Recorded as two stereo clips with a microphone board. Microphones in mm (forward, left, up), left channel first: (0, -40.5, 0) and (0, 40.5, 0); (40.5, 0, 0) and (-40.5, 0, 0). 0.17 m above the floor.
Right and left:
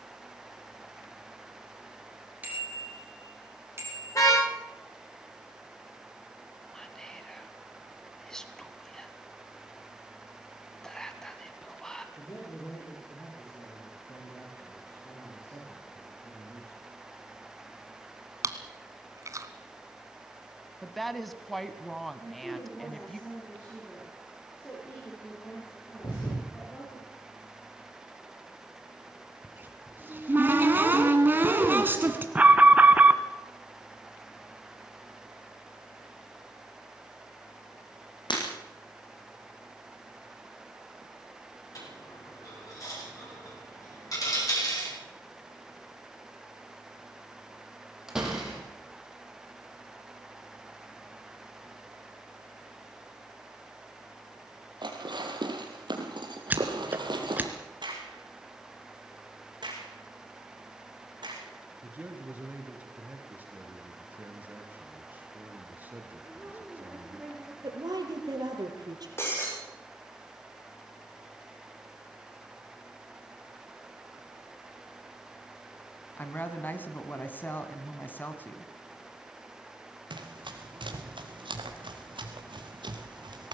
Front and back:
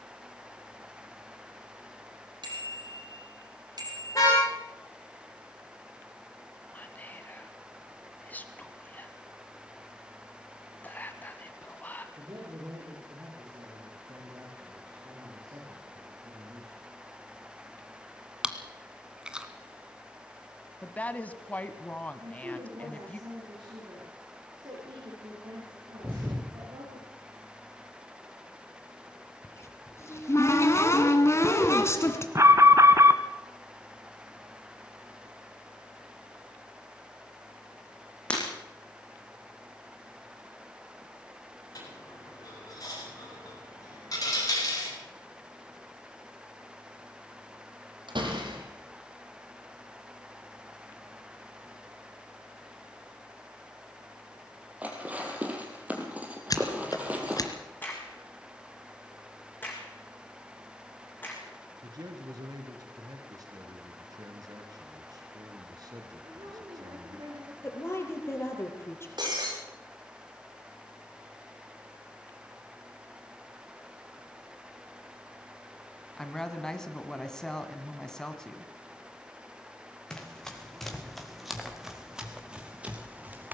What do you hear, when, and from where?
2.4 s a bicycle bell: 160° left, 5 m; by 4.3 s 145° left, 4.5 m
4.2 s a car horn: 45° right, 8 m
6.7 s whispering: 25° right, 1.6 m
12.2 s a man speaking: 145° right, 5 m
18.4 s chewing: 105° left, 1.6 m
20.8 s a woman speaking: 5° right, 1.0 m
22.2 s a woman speaking: 160° right, 9 m
26.0 s a thud: 120° right, 9 m
29.4 s a cupboard door: 35° left, 1.7 m
32.4 s an alarm: 155° left, 1.1 m
38.3 s breaking glass: 75° right, 5.5 m
41.8 s a dropped coin: 45° right, 9.5 m
48.1 s a door slam: 175° left, 4 m
54.8 s dishes clattering: 110° left, 3 m
56.5 s scissors: 25° left, 2.0 m
57.8 s a crack: 70° left, 5 m
61.8 s a man speaking: 155° left, 2.5 m
66.2 s a woman speaking: 175° right, 4 m
67.6 s a woman speaking: 55° left, 4 m
69.2 s breaking glass: 150° right, 9 m
76.2 s a woman speaking: 70° right, 1.5 m
80.1 s running footsteps: 80° left, 3.5 m; by 83.5 s 110° left, 3 m